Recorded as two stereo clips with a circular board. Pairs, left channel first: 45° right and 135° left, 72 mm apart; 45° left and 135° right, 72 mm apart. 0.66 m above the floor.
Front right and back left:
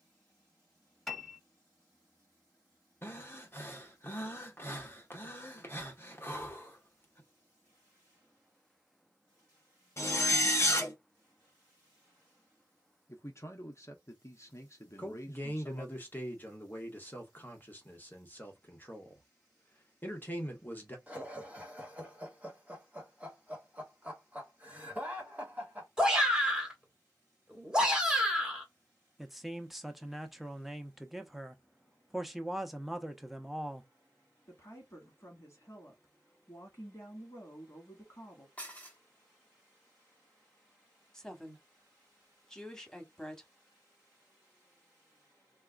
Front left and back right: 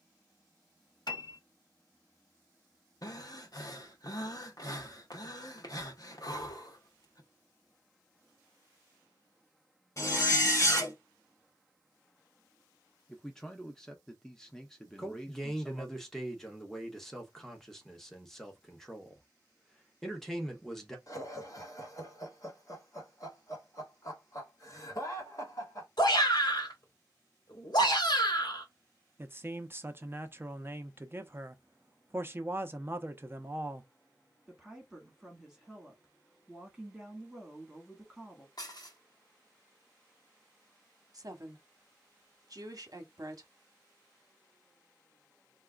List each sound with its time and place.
1.1 s a piano: 40° left, 1.6 m
3.0 s breathing: 15° left, 0.8 m
10.0 s a zipper: straight ahead, 0.7 m
13.1 s a man speaking: 30° right, 0.7 m
15.0 s a man speaking: 35° right, 0.9 m
21.1 s laughter: 70° left, 1.4 m
26.0 s a shout: 55° left, 1.4 m
29.2 s a man speaking: 140° right, 0.5 m
34.5 s a woman speaking: 55° right, 1.4 m
38.6 s dishes clattering: 25° left, 0.9 m
41.1 s a woman speaking: 130° right, 0.9 m